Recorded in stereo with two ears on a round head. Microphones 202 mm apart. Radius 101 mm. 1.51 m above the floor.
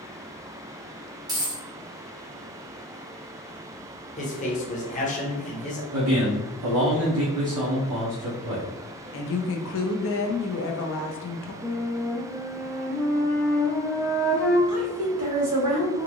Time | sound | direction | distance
1.3 | a dropped coin | 20° right (ahead or behind) | 1.1 m
4.2 | a man speaking | 35° left (ahead or behind) | 1.2 m
5.9 | a man speaking | 90° right | 1.0 m
9.1 | a woman speaking | 60° left (ahead or behind) | 0.7 m
11.6 | a flute | 5° left (ahead or behind) | 0.7 m
14.7 | a woman speaking | 85° right | 1.8 m